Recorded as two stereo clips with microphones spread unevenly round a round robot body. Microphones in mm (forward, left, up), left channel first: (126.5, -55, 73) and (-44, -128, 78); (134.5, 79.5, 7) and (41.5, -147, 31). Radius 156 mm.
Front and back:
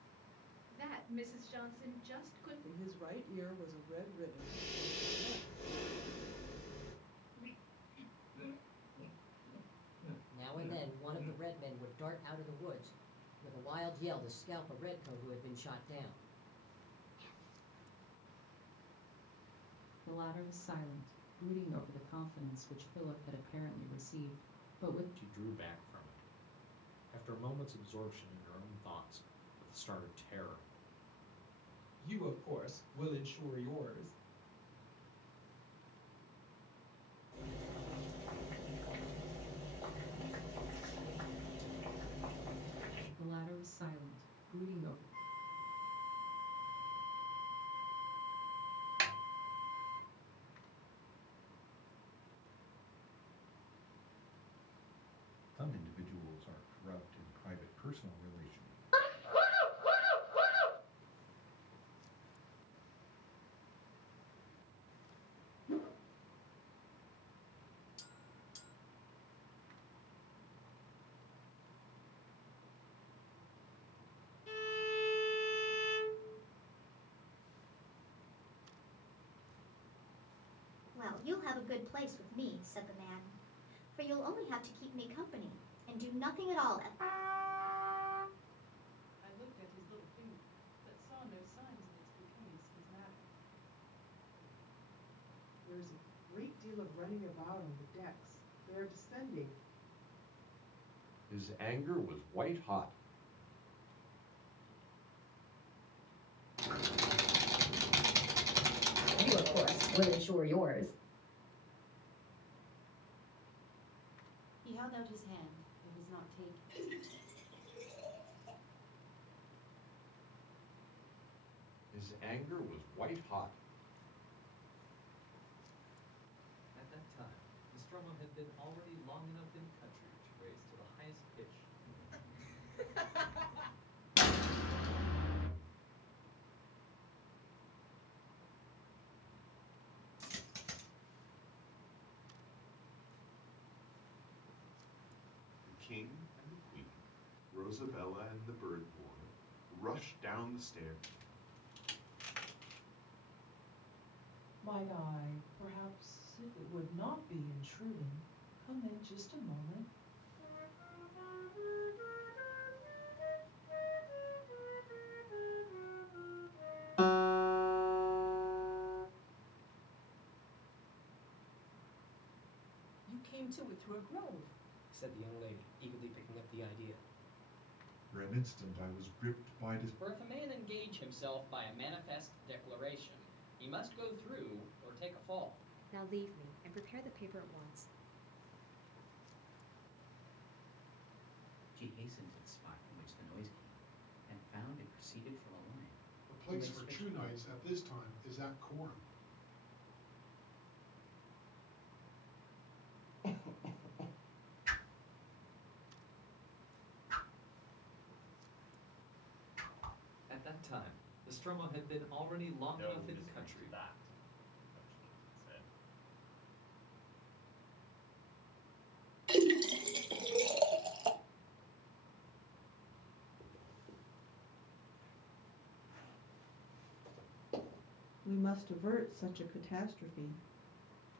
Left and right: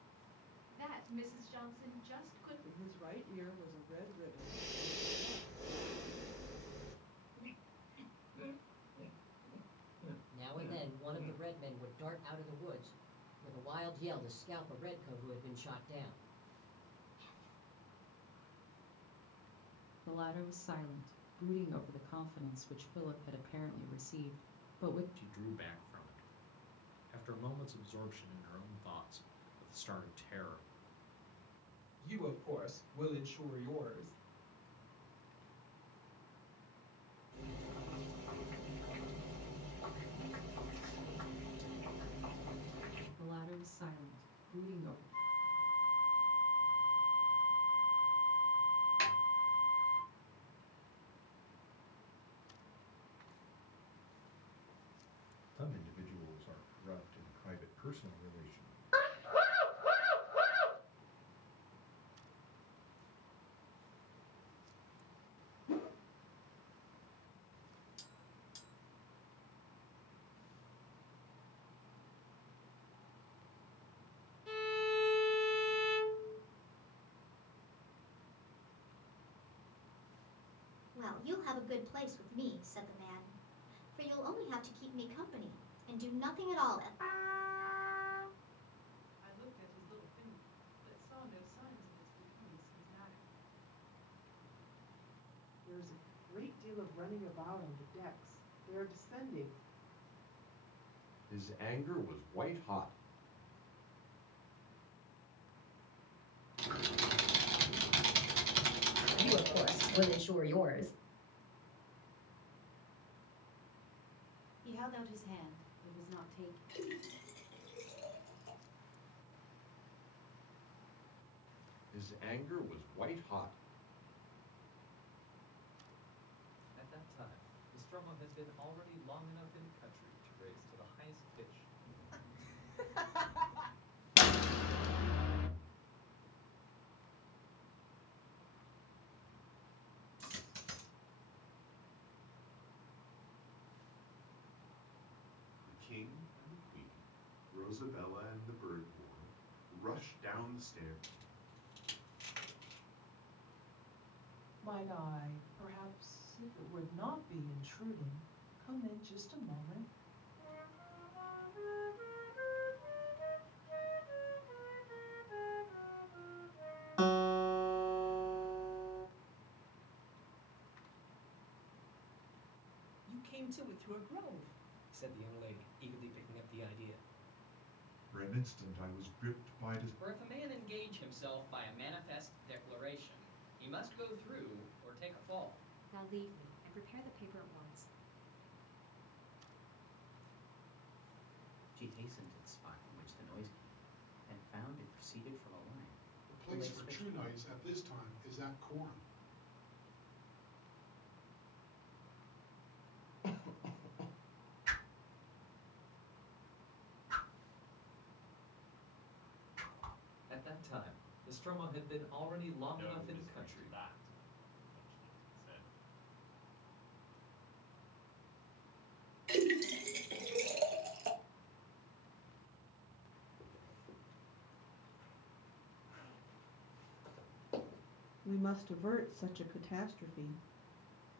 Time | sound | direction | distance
0.7 | a woman speaking | 120° right | 1.1 m
2.6 | a woman speaking | 160° left | 0.5 m
4.4 | breathing | 35° right | 2 m
7.3 | a squeak | 10° right | 1.5 m
10.3 | a man speaking | 40° right | 0.9 m
17.2 | whispering | 85° right | 2.5 m
20.1 | a woman speaking | 45° left | 0.6 m
25.2 | a man speaking | 70° left | 0.8 m
32.0 | a woman speaking | 35° right | 2.5 m
37.3 | boiling | 85° right | 2 m
43.2 | a woman speaking | 150° right | 1.0 m
45.1 | a flute | 10° left | 1.3 m
49.0 | a snare drum | 160° right | 0.8 m
55.5 | a man speaking | 115° left | 0.7 m
58.9 | a scream | 15° left | 0.8 m
65.7 | a whoosh | 60° left | 0.6 m
68.0 | a bell | 35° left | 1.4 m
74.5 | a violin | 20° right | 1.0 m
81.0 | a woman speaking | 75° right | 2 m
87.0 | a trumpet | 140° left | 0.7 m
89.2 | a woman speaking | 85° right | 2 m
95.7 | a woman speaking | 25° right | 1.5 m
101.3 | a man speaking | 130° left | 0.7 m
106.6 | typing on a keyboard | 85° right | 0.7 m
109.2 | a woman speaking | 105° left | 0.6 m
114.7 | a woman speaking | 65° left | 0.9 m
116.7 | a splash | 80° left | 0.6 m
121.9 | a man speaking | 60° left | 1.1 m
126.8 | a man speaking | 80° right | 1.8 m
131.8 | laughter | 5° right | 1.1 m
134.2 | a door slam | 40° left | 0.7 m
140.2 | a dropped coin | 85° right | 2.5 m
145.7 | a man speaking | 70° right | 2.5 m
151.0 | a crack | 60° right | 2 m
154.6 | a woman speaking | 30° right | 2.5 m
160.4 | a flute | 20° right | 1.9 m
167.0 | a guitar | 35° right | 2.5 m
173.1 | a man speaking | 45° right | 1.2 m
178.1 | a man speaking | 90° right | 2.5 m
180.0 | a man speaking | 90° right | 1.3 m
185.9 | a woman speaking | 130° right | 0.6 m
191.8 | a man speaking | 10° right | 1.7 m
196.3 | a man speaking | 40° right | 2 m
203.2 | a cough | 70° left | 0.6 m
204.7 | a whoosh | 115° right | 1.2 m
210.3 | a man speaking | 175° right | 1.1 m
212.7 | a man speaking | 50° right | 2 m
219.3 | a splash | 110° right | 0.5 m
223.4 | a zipper | 150° left | 0.6 m
228.2 | a woman speaking | 20° left | 0.6 m